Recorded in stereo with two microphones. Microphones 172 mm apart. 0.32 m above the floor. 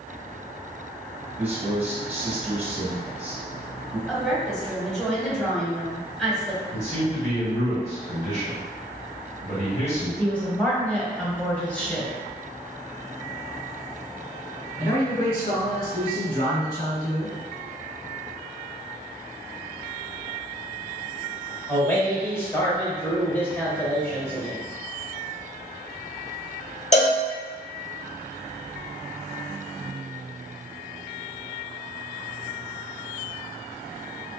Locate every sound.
1.4 s a man speaking: 10° right (ahead or behind), 1.3 m
4.1 s a woman speaking: centre (ahead or behind), 1.5 m
6.7 s a man speaking: 40° left (ahead or behind), 1.8 m
10.2 s a woman speaking: 10° left (ahead or behind), 1.2 m
14.8 s a man speaking: 60° left (ahead or behind), 1.7 m
21.7 s a man speaking: 15° left (ahead or behind), 1.5 m
26.9 s a cowbell: 45° left (ahead or behind), 0.6 m